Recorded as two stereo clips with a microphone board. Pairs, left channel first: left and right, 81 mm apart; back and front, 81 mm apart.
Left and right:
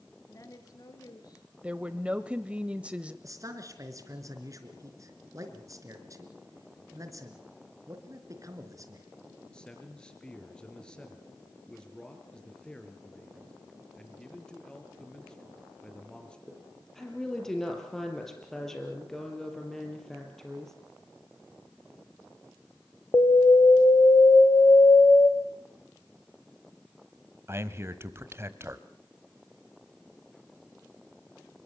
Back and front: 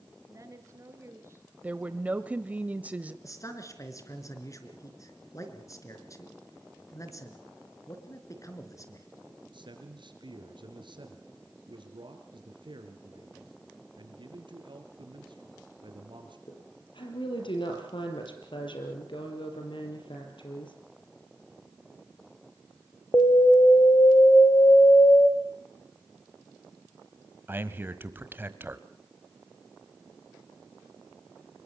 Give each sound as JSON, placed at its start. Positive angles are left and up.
{"t": 0.3, "sound": "a woman speaking", "azimuth_deg": 45, "distance_m": 3.5}
{"t": 1.6, "sound": "a woman speaking", "azimuth_deg": -40, "distance_m": 1.0}
{"t": 3.2, "sound": "a man speaking", "azimuth_deg": -135, "distance_m": 4.0}
{"t": 9.5, "sound": "a man speaking", "azimuth_deg": 10, "distance_m": 4.0}
{"t": 16.5, "sound": "a woman speaking", "azimuth_deg": 175, "distance_m": 5.5}
{"t": 23.1, "sound": "an alarm", "azimuth_deg": 130, "distance_m": 1.2}
{"t": 27.5, "sound": "a man speaking", "azimuth_deg": -50, "distance_m": 1.4}